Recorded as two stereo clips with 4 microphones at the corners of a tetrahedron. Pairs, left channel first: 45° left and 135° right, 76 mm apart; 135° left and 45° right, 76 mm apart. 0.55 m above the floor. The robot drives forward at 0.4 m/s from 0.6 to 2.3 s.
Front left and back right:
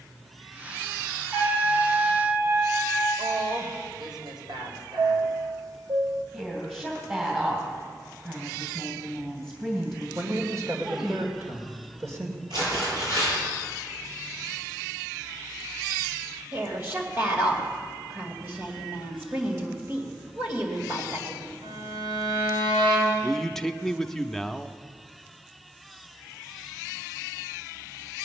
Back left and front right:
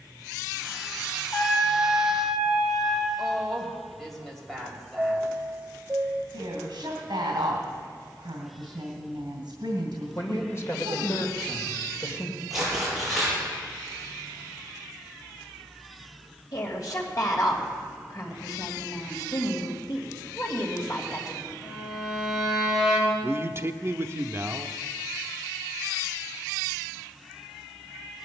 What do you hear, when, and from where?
1.3 s a trumpet: 175° right, 5 m
3.2 s a woman speaking: 135° right, 3 m
5.0 s a chime: 115° right, 0.6 m
6.3 s a woman speaking: 65° right, 2.5 m
10.2 s a man speaking: straight behind, 2.5 m
12.5 s tearing paper: 135° right, 7 m
16.5 s a woman speaking: 175° left, 2.5 m
21.6 s a violin: 135° right, 4.5 m
23.2 s a man speaking: 35° right, 0.7 m